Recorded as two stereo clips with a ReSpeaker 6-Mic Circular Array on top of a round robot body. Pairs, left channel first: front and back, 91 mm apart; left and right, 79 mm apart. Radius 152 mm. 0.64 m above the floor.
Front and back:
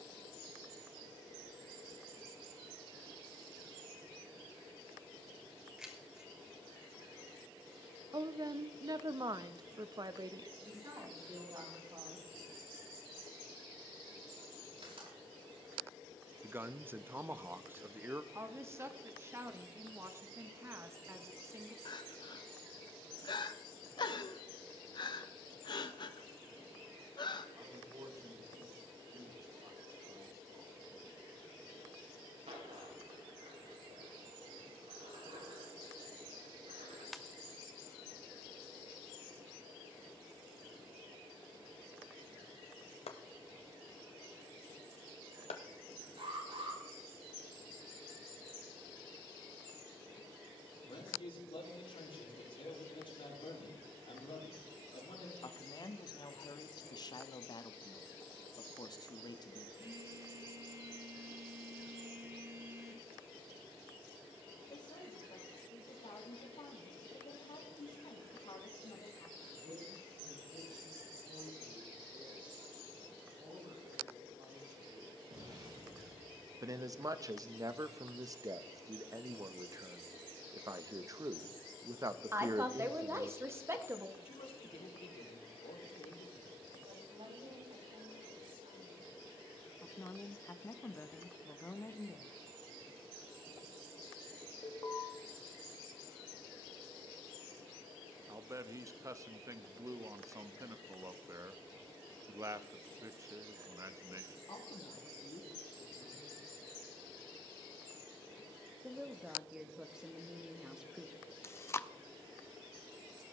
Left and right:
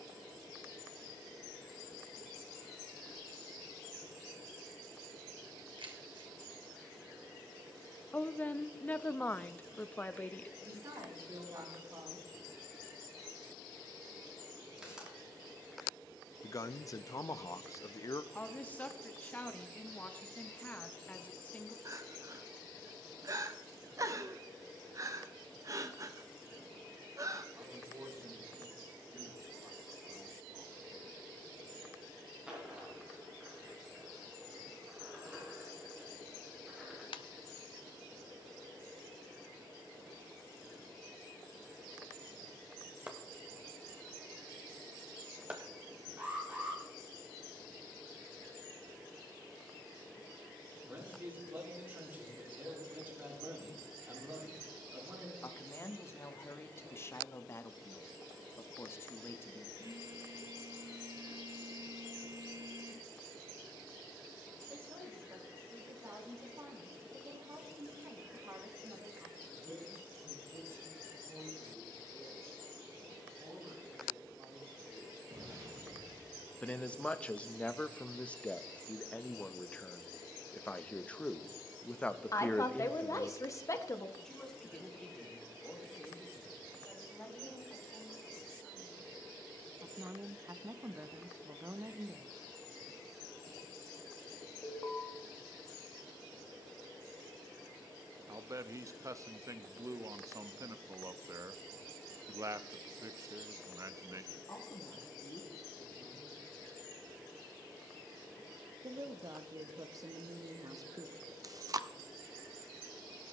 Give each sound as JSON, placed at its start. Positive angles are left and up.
{"t": 5.8, "sound": "keys jangling", "azimuth_deg": -100, "distance_m": 1.7}
{"t": 8.1, "sound": "a woman speaking", "azimuth_deg": 155, "distance_m": 0.8}
{"t": 10.6, "sound": "a woman speaking", "azimuth_deg": -135, "distance_m": 5.0}
{"t": 14.8, "sound": "a pop", "azimuth_deg": -170, "distance_m": 6.5}
{"t": 16.4, "sound": "a man speaking", "azimuth_deg": 120, "distance_m": 0.7}
{"t": 18.3, "sound": "a woman speaking", "azimuth_deg": 145, "distance_m": 1.1}
{"t": 21.9, "sound": "crying", "azimuth_deg": -40, "distance_m": 0.8}
{"t": 27.6, "sound": "a man speaking", "azimuth_deg": -130, "distance_m": 3.0}
{"t": 32.5, "sound": "a dropped coin", "azimuth_deg": -170, "distance_m": 5.0}
{"t": 37.1, "sound": "a ringtone", "azimuth_deg": 90, "distance_m": 0.6}
{"t": 43.1, "sound": "chopping", "azimuth_deg": -15, "distance_m": 0.9}
{"t": 46.2, "sound": "an alarm", "azimuth_deg": -160, "distance_m": 7.0}
{"t": 50.9, "sound": "a man speaking", "azimuth_deg": -30, "distance_m": 6.5}
{"t": 55.4, "sound": "a man speaking", "azimuth_deg": 35, "distance_m": 1.0}
{"t": 59.8, "sound": "a phone buzzing", "azimuth_deg": -125, "distance_m": 3.0}
{"t": 64.7, "sound": "a woman speaking", "azimuth_deg": -35, "distance_m": 5.5}
{"t": 69.5, "sound": "a woman speaking", "azimuth_deg": -145, "distance_m": 6.5}
{"t": 75.3, "sound": "an explosion", "azimuth_deg": -135, "distance_m": 7.0}
{"t": 76.6, "sound": "a man speaking", "azimuth_deg": 155, "distance_m": 0.8}
{"t": 82.3, "sound": "a woman speaking", "azimuth_deg": 125, "distance_m": 1.7}
{"t": 84.2, "sound": "a man speaking", "azimuth_deg": 10, "distance_m": 2.5}
{"t": 86.8, "sound": "a woman speaking", "azimuth_deg": 170, "distance_m": 5.0}
{"t": 89.8, "sound": "a woman speaking", "azimuth_deg": -55, "distance_m": 0.7}
{"t": 94.6, "sound": "an alarm", "azimuth_deg": 35, "distance_m": 2.0}
{"t": 98.3, "sound": "a man speaking", "azimuth_deg": -130, "distance_m": 0.8}
{"t": 104.5, "sound": "a woman speaking", "azimuth_deg": 40, "distance_m": 2.0}
{"t": 108.8, "sound": "a woman speaking", "azimuth_deg": -100, "distance_m": 0.9}
{"t": 111.4, "sound": "chewing", "azimuth_deg": -60, "distance_m": 0.7}